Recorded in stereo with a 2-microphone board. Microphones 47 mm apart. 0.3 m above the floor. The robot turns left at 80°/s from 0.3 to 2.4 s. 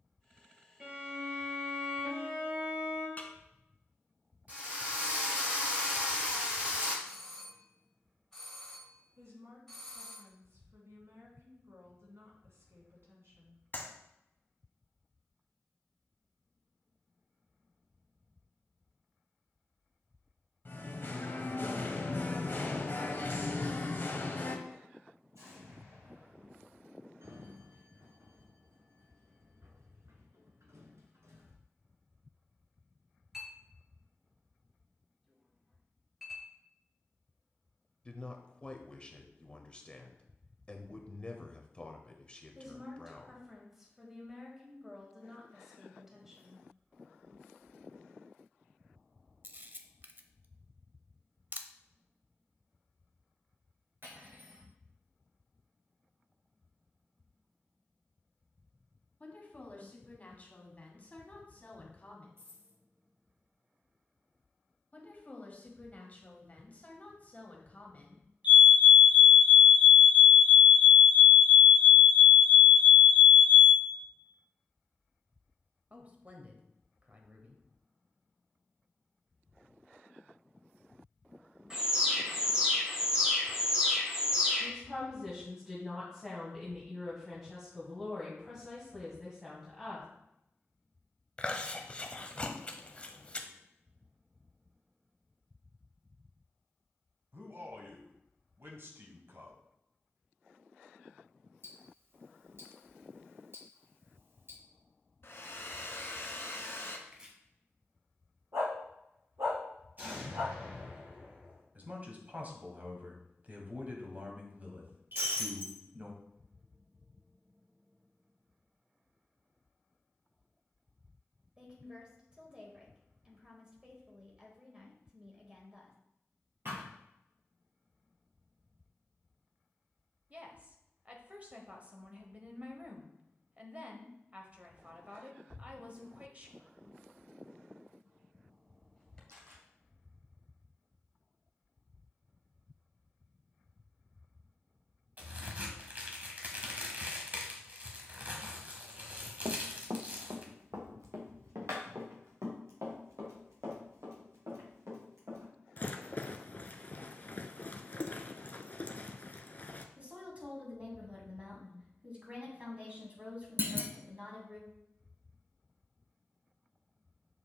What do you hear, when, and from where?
0.8 s a violin: 20° right, 3.5 m; by 3.1 s 145° right, 3.5 m
3.2 s a snare drum: 35° left (ahead or behind), 1.1 m
4.5 s a drill: 35° right (ahead or behind), 2.5 m
7.0 s a doorbell: 10° left (ahead or behind), 2 m
9.2 s a woman speaking: 65° right (ahead or behind), 2.5 m
13.7 s a clap: 35° left (ahead or behind), 1.6 m
20.6 s singing: 45° left (ahead or behind), 0.9 m
25.4 s an explosion: 80° right, 4 m
27.2 s a sliding door: 75° right (ahead or behind), 1.7 m
33.3 s a clink: 10° right (ahead or behind), 3 m
38.0 s a man speaking: 20° left (ahead or behind), 0.9 m
42.5 s a woman speaking: 5° right (ahead or behind), 1.8 m
49.4 s a camera shutter: 45° right (ahead or behind), 0.6 m
54.0 s cutlery clinking: 50° right (ahead or behind), 3 m
59.2 s a woman speaking: 30° left (ahead or behind), 1.8 m
62.4 s a dropped coin: 55° right (ahead or behind), 4 m
64.9 s a woman speaking: 35° left (ahead or behind), 1.6 m
68.4 s a fire alarm: 30° right (ahead or behind), 2.5 m
75.9 s a man speaking: 30° right (ahead or behind), 1.1 m
81.7 s an alarm: 15° right (ahead or behind), 1.8 m
84.6 s a woman speaking: 15° right (ahead or behind), 1.8 m
91.4 s chewing: 25° left (ahead or behind), 0.7 m
97.3 s a man speaking: 55° right (ahead or behind), 1.5 m
101.6 s ticking: 55° right (ahead or behind), 1.5 m
105.2 s a hair dryer: 55° left (ahead or behind), 1.3 m
107.1 s chopping: 15° right (ahead or behind), 1.4 m
108.5 s a dog barking: 85° right, 4 m
110.0 s an explosion: 40° right (ahead or behind), 4 m
111.8 s a man speaking: 35° right (ahead or behind), 1.5 m
115.1 s breaking glass: 55° right (ahead or behind), 2.5 m
121.6 s a woman speaking: 20° right (ahead or behind), 1.6 m
126.7 s a thud: 55° right (ahead or behind), 3.5 m
130.3 s a woman speaking: 30° right (ahead or behind), 1.1 m
135.5 s a thud: 20° left (ahead or behind), 2.5 m
139.3 s a camera shutter: 70° right (ahead or behind), 3 m
145.2 s a crack: 35° right (ahead or behind), 1.4 m
149.4 s running footsteps: 60° right (ahead or behind), 0.7 m; by 155.5 s 80° right, 5 m
155.8 s a rattle: 40° left (ahead or behind), 0.7 m
160.0 s a woman speaking: 30° right (ahead or behind), 2.5 m
163.6 s a clunk: 50° right (ahead or behind), 0.7 m